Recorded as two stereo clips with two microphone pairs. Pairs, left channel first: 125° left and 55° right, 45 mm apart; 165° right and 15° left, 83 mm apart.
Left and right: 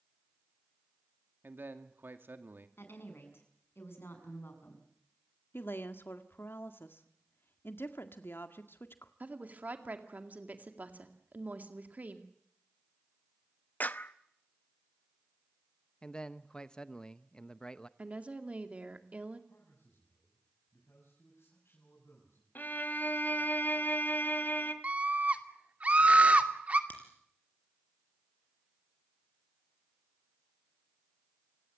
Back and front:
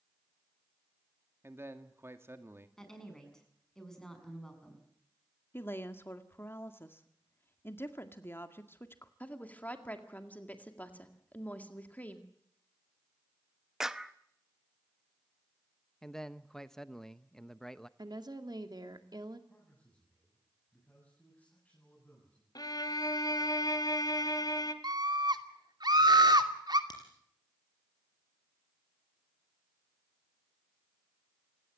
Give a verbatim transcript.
And then, quite suddenly, At any rate, it was not unwelcome. He lay in a sort of paralysis, indifferent to the objects which Cover with fried breadcrumbs and bits of butter, and moisten with cream. and then, quite suddenly, in the bright light, And as I lay there, ill and Progress is made because to exceptional ability.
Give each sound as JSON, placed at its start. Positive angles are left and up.
{"t": 1.4, "sound": "a man speaking", "azimuth_deg": -40, "distance_m": 2.0}
{"t": 2.8, "sound": "a woman speaking", "azimuth_deg": 110, "distance_m": 6.5}
{"t": 5.5, "sound": "a woman speaking", "azimuth_deg": 135, "distance_m": 1.9}
{"t": 9.2, "sound": "a woman speaking", "azimuth_deg": -100, "distance_m": 2.0}
{"t": 13.8, "sound": "a clap", "azimuth_deg": 95, "distance_m": 0.9}
{"t": 16.0, "sound": "a man speaking", "azimuth_deg": 125, "distance_m": 0.8}
{"t": 18.0, "sound": "a woman speaking", "azimuth_deg": 0, "distance_m": 2.0}
{"t": 19.5, "sound": "a man speaking", "azimuth_deg": 120, "distance_m": 8.0}
{"t": 22.6, "sound": "a violin", "azimuth_deg": 160, "distance_m": 1.8}
{"t": 24.8, "sound": "a scream", "azimuth_deg": -5, "distance_m": 2.5}
{"t": 26.9, "sound": "a crack", "azimuth_deg": 165, "distance_m": 4.5}